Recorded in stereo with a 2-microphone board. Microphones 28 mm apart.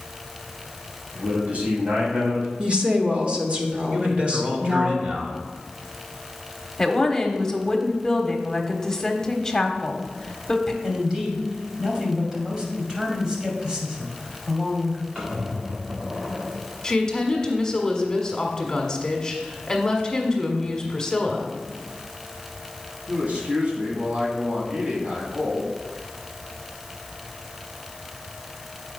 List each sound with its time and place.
1.1 s a man speaking: 60° right (ahead or behind), 3.5 m
2.6 s a woman speaking: 35° right (ahead or behind), 1.3 m
3.9 s a man speaking: 40° right (ahead or behind), 1.8 m
6.8 s a woman speaking: 15° left (ahead or behind), 1.1 m
10.8 s a man speaking: 30° right (ahead or behind), 2 m
15.2 s a squeak: 35° right (ahead or behind), 3.5 m
16.8 s a woman speaking: 20° left (ahead or behind), 1.5 m
23.1 s a man speaking: 50° right (ahead or behind), 3 m